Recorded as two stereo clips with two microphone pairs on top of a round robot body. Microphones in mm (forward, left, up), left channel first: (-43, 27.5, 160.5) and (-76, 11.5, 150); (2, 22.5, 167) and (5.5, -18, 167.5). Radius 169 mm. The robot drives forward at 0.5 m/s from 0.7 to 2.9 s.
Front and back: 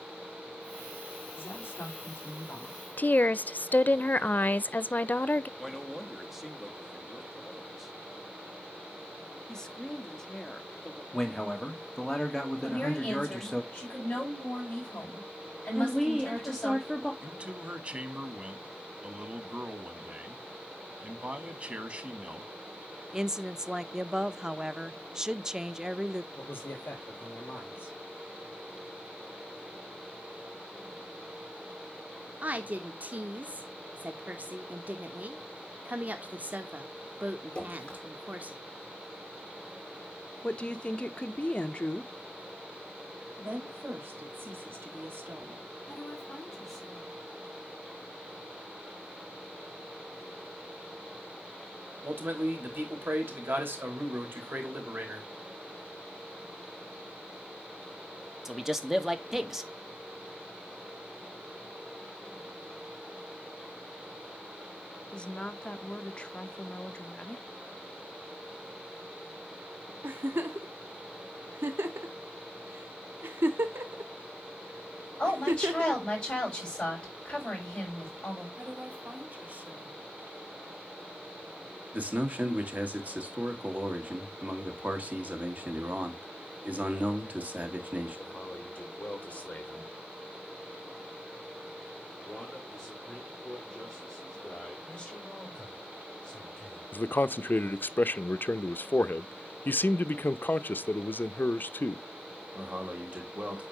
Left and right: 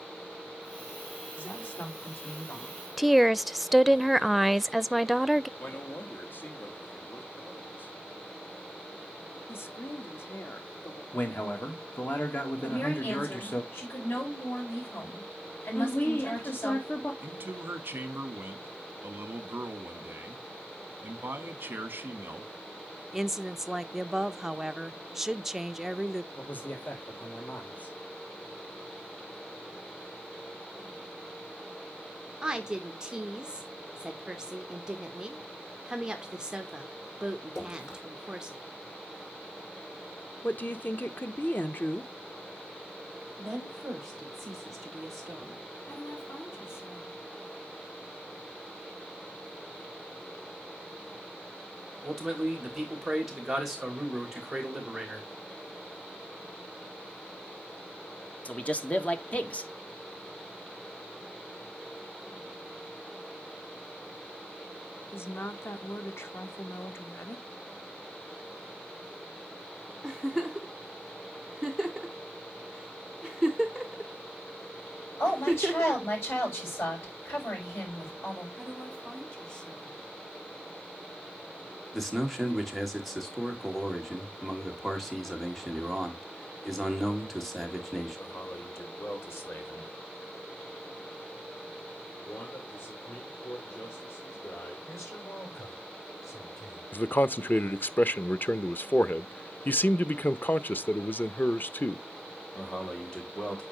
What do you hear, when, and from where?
1.4 s a woman speaking: 55° left, 2.5 m; by 2.8 s 75° left, 2.5 m
3.0 s a woman speaking: 5° left, 0.6 m
5.6 s a man speaking: 130° left, 1.8 m
9.5 s a woman speaking: 105° left, 1.5 m
11.1 s a man speaking: 120° left, 1.6 m
12.6 s a woman speaking: 75° left, 5 m
15.8 s a woman speaking: 125° left, 1.6 m
17.2 s a man speaking: 115° right, 1.4 m
23.1 s a woman speaking: 160° right, 0.7 m
26.4 s a man speaking: 55° left, 4.5 m
32.4 s a woman speaking: 150° right, 1.1 m
37.5 s dripping: 95° left, 5.5 m
40.4 s a woman speaking: 95° left, 1.0 m
43.4 s a woman speaking: 170° right, 3 m
45.9 s a woman speaking: 110° left, 4.5 m
52.0 s a man speaking: 170° right, 3 m
58.5 s a man speaking: 140° left, 1.5 m
65.1 s a woman speaking: 95° left, 1.0 m
70.0 s a giggle: 175° right, 0.6 m
75.2 s a woman speaking: 90° left, 6 m
78.6 s a woman speaking: 170° left, 2.5 m
81.9 s a man speaking: 175° right, 2 m
88.2 s a man speaking: 85° left, 2.5 m
92.2 s a man speaking: 100° left, 3.5 m
94.9 s a man speaking: 95° left, 6 m
96.9 s a man speaking: 65° left, 0.6 m
102.5 s a man speaking: 165° left, 3 m